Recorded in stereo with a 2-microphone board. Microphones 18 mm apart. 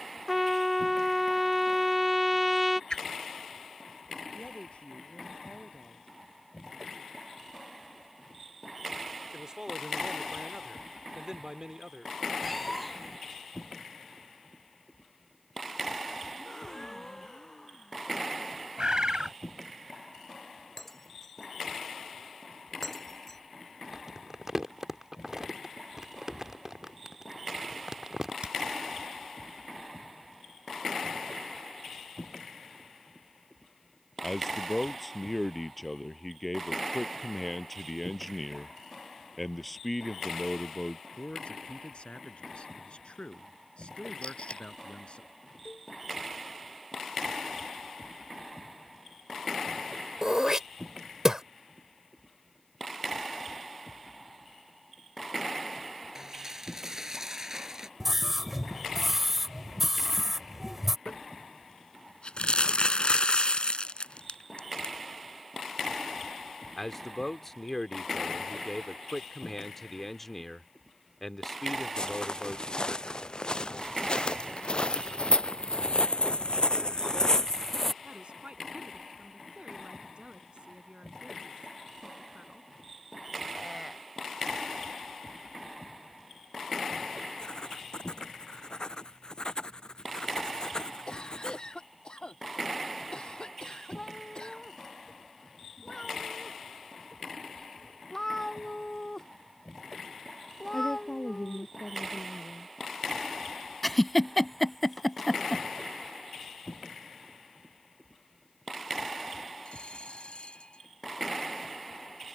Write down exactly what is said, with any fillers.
It was followed in a moment by another, and then by many others. As the boats neared each other, he gave a quick command to the engineer, and the speed of the motorboat... Hordes of painted savages, it is true, still lurched about the unseen. As the boats neared each other, he gave a quick command to the engineer, and the speed of the motorboat quickened. That is quite pivotal from the very light delicacy of your appearance,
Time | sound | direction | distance
0.3 | a trumpet | 5° right (ahead or behind) | ?
2.9 | a whoosh | 50° left (ahead or behind) | ?
4.3 | a woman speaking | 85° left | ?
9.3 | a man speaking | 40° right (ahead or behind) | ?
12.4 | a cat meowing | 5° left (ahead or behind) | ?
16.4 | a gasp | 25° left (ahead or behind) | ?
18.8 | a bird | 50° right (ahead or behind) | ?
20.8 | breaking glass | 20° left (ahead or behind) | ?
23.9 | crumpling | 30° right (ahead or behind) | ?
28.4 | hammering | 85° right | ?
34.2 | a man speaking | 5° left (ahead or behind) | ?
41.2 | a man speaking | 80° left | ?
44.2 | tape being pulled | 80° left | ?
45.6 | a cowbell | 90° left | ?
50.2 | throat clearing | 30° right (ahead or behind) | ?
56.1 | dishes clattering | 25° right (ahead or behind) | ?
58.0 | a scream | 15° right (ahead or behind) | ?
61.1 | crumpling | 70° left (ahead or behind) | ?
66.8 | a man speaking | 15° left (ahead or behind) | ?
72.0 | footsteps | 50° left (ahead or behind) | ?
78.0 | a woman speaking | 75° right (ahead or behind) | ?
83.5 | a squeak | centre (ahead or behind) | ?
87.4 | writing | 50° left (ahead or behind) | ?
91.1 | a cough | 50° left (ahead or behind) | ?
94.0 | a cat meowing | 25° left (ahead or behind) | ?
100.7 | a woman speaking | 45° left (ahead or behind) | ?
103.8 | a giggle | 5° left (ahead or behind) | ?
109.7 | a bell | 80° left | ?